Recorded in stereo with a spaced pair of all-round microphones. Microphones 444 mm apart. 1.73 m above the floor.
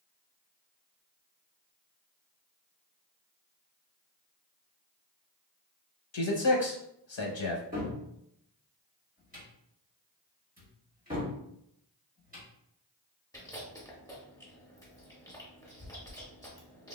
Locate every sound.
6.1 s a man speaking: 80° left, 0.7 m
7.7 s a cupboard door: 20° right (ahead or behind), 1.3 m
13.3 s chewing: 10° left (ahead or behind), 0.8 m